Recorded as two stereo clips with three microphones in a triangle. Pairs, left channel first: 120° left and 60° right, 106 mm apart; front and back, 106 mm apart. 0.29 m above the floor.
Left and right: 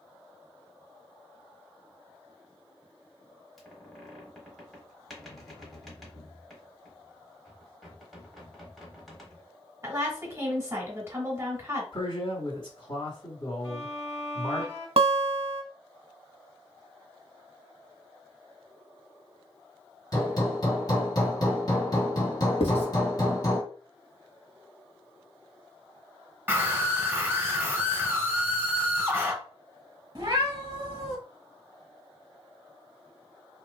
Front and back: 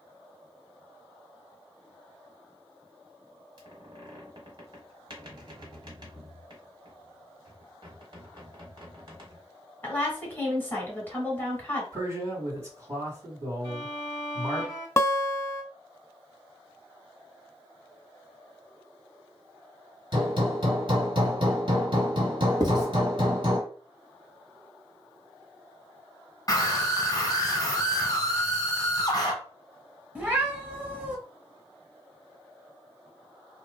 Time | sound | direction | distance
3.6 | a squeak | 150° right | 1.1 m
9.8 | a woman speaking | 50° right | 1.1 m
11.9 | a man speaking | 130° left | 1.5 m
13.6 | a violin | 160° left | 1.9 m
15.0 | a guitar | 65° right | 0.6 m
20.1 | hammering | 160° left | 1.9 m
22.6 | writing | 135° left | 0.9 m
26.5 | a scream | 5° right | 1.1 m
30.1 | a cat meowing | 105° right | 0.8 m